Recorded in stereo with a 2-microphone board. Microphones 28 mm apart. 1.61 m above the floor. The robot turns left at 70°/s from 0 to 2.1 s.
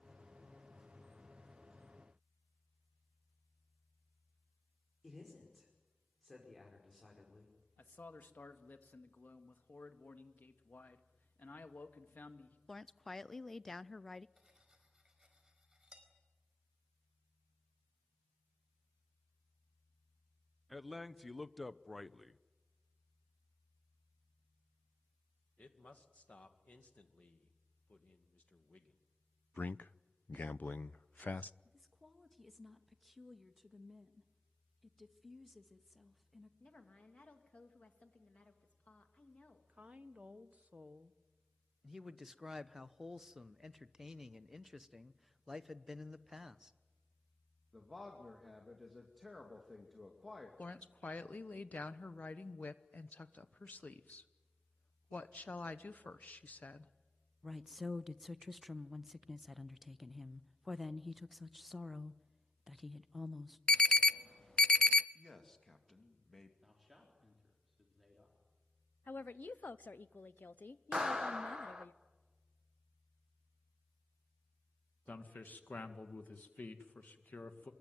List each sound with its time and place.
5.0 s a man speaking: 10° left (ahead or behind), 5 m
7.8 s a man speaking: 75° left (ahead or behind), 1.9 m
12.7 s a woman speaking: 5° left (ahead or behind), 0.5 m
14.4 s cutlery clinking: 30° right (ahead or behind), 4.5 m
20.7 s a man speaking: 5° right (ahead or behind), 0.7 m
25.6 s a man speaking: 40° left (ahead or behind), 2 m
29.6 s a man speaking: 60° left (ahead or behind), 0.6 m
31.6 s a woman speaking: 15° right (ahead or behind), 1.7 m
36.6 s a woman speaking: 50° left (ahead or behind), 2.0 m
39.7 s a woman speaking: 45° right (ahead or behind), 1.3 m
41.8 s a man speaking: 25° right (ahead or behind), 1.0 m
47.7 s a man speaking: 5° left (ahead or behind), 2.5 m
50.6 s a woman speaking: 60° left (ahead or behind), 1.0 m
57.4 s a woman speaking: 10° right (ahead or behind), 0.8 m
63.7 s an alarm: 25° left (ahead or behind), 0.7 m
65.2 s a man speaking: 20° left (ahead or behind), 2.5 m
66.6 s a man speaking: 20° right (ahead or behind), 4 m
69.1 s a woman speaking: 80° left, 0.8 m
70.9 s a clap: 35° right (ahead or behind), 1.2 m
75.1 s a man speaking: 65° left (ahead or behind), 2.0 m